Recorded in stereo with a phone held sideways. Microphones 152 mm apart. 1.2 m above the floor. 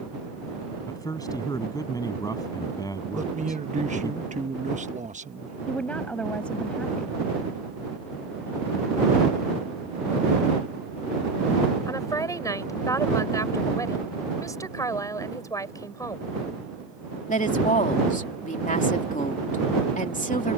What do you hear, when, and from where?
0.9 s a man speaking: 25° left (ahead or behind)
3.1 s a man speaking: 50° right (ahead or behind)
5.7 s a woman speaking: 5° left (ahead or behind)
11.9 s a woman speaking: 20° left (ahead or behind)
17.3 s a woman speaking: 55° left (ahead or behind)